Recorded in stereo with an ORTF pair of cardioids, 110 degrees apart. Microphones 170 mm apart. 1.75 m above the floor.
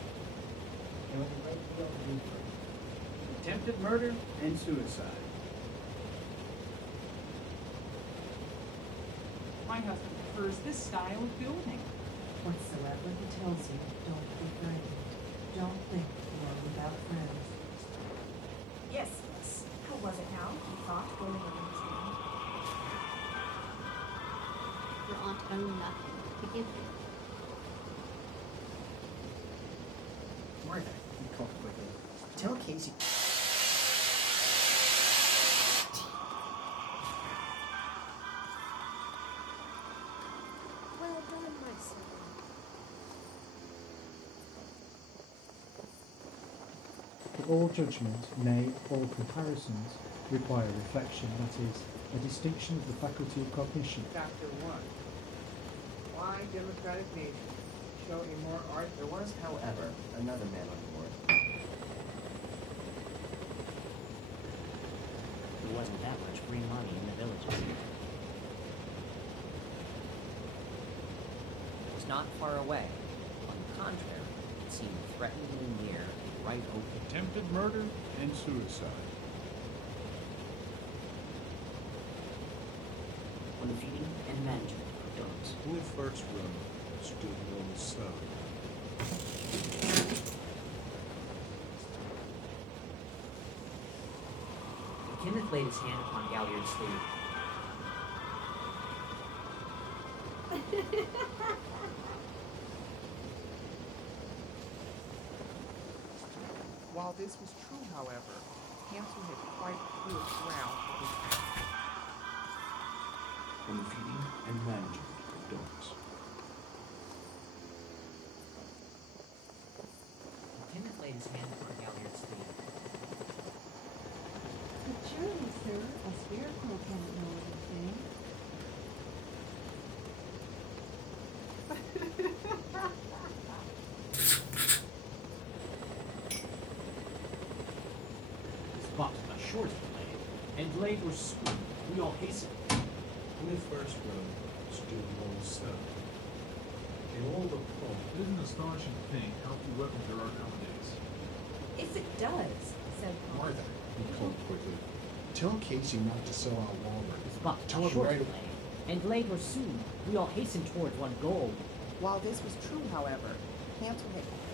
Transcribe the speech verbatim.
Attempted murder and suicide. My husband prefers this style of building. Whatsoever he tells you, don't be frightened. Don't think you are without friends. Yes, yes. How was it now? He thought, rolling over his hand. Your aunt owned nothing to give you. Martha, he called quickly. Tell Casey. Well done, my son. For all judgment, nay, all comparisons, require reflection, that is, a distinction of the faculty of cognition. Chapter one. Why democratic nations show a more art? There was, however, another man on board. There wasn't that much free money in the villages. It was not far away. On the contrary, it seemed threateningly near and right open. Attempted murder and suicide. On the feeding and management of dogs. In the first row stood an old son. Kenneth laid his hand upon Galliard's sleeve. While this was true, however, cancer had quite cleared ground for his on the feeding and management of dogs. Kenneth laid his hand upon Galliard's sleeve. But surely, sir, a scarecrow cannot know everything. But a short blade, and blade were sweet. We all hastened. In the first row stood an old son. They all looked home. It is an astonishing thing how few weapons there are nowadays. Yes, it does, said Paul. Martha, he called quickly. Tell Casey not to sell out Walmart. But tell him right away. And later soon, we all hastened towards one goal. While this was true, however, Hansel had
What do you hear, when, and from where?
1.0 s a man speaking: 25° right, 2.5 m
3.3 s a man speaking: 15° right, 1.9 m
9.6 s a woman speaking: 5° left, 2.5 m
12.4 s a woman speaking: 70° right, 1.2 m
18.9 s a woman speaking: 10° right, 3 m
25.1 s a woman speaking: 45° right, 1.1 m
30.6 s a man speaking: 20° right, 1.3 m
33.0 s hammering: 35° right, 1.0 m
35.9 s whispering: 25° right, 0.7 m
41.0 s a woman speaking: 55° left, 0.7 m
47.4 s a man speaking: 25° left, 0.5 m
54.1 s a man speaking: 20° right, 2.5 m
59.0 s a man speaking: straight ahead, 2.5 m
61.3 s a piano: 45° right, 0.5 m
65.6 s a man speaking: 35° left, 0.6 m
67.5 s a gunshot: 40° right, 1.5 m
71.9 s a man speaking: 30° right, 0.6 m
76.9 s a man speaking: 40° right, 0.6 m
83.6 s a man speaking: 5° right, 2 m
85.6 s a man speaking: straight ahead, 0.8 m
89.0 s scissors: 60° right, 0.7 m
95.1 s a man speaking: 10° left, 1.4 m
100.5 s laughter: 40° right, 1.2 m
106.9 s a woman speaking: 5° right, 0.6 m
110.1 s sawing: 15° left, 2.5 m
113.7 s a man speaking: 5° left, 1.2 m
120.6 s a man speaking: 65° right, 1.1 m
124.8 s a woman speaking: 50° right, 0.8 m
131.7 s laughter: 20° left, 1.1 m
134.1 s writing: 10° left, 0.9 m
136.3 s a clink: 5° left, 2.5 m
138.8 s a man speaking: straight ahead, 1.2 m
141.4 s an alarm clock: straight ahead, 3 m
143.4 s a man speaking: 5° right, 2 m
148.1 s a man speaking: 35° left, 1.4 m
151.8 s a woman speaking: 65° right, 1.4 m
153.3 s a man speaking: 50° right, 0.7 m
157.2 s a man speaking: 5° left, 0.5 m
162.0 s a woman speaking: 25° left, 0.6 m